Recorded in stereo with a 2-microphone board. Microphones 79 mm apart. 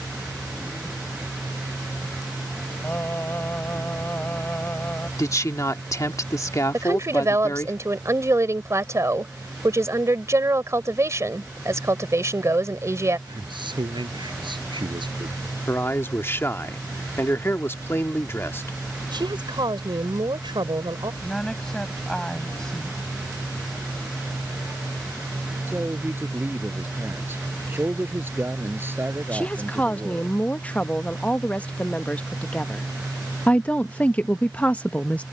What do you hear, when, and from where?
2.8 s singing: 25° left (ahead or behind)
5.2 s a woman speaking: 40° left (ahead or behind)
6.7 s a woman speaking: 40° right (ahead or behind)
13.3 s a man speaking: 80° right
15.7 s a man speaking: 30° left (ahead or behind)
19.1 s a woman speaking: 75° right (ahead or behind)
21.2 s a woman speaking: 10° left (ahead or behind)
25.7 s a man speaking: 25° right (ahead or behind)
29.3 s a woman speaking: 15° left (ahead or behind)
33.5 s a woman speaking: 15° left (ahead or behind)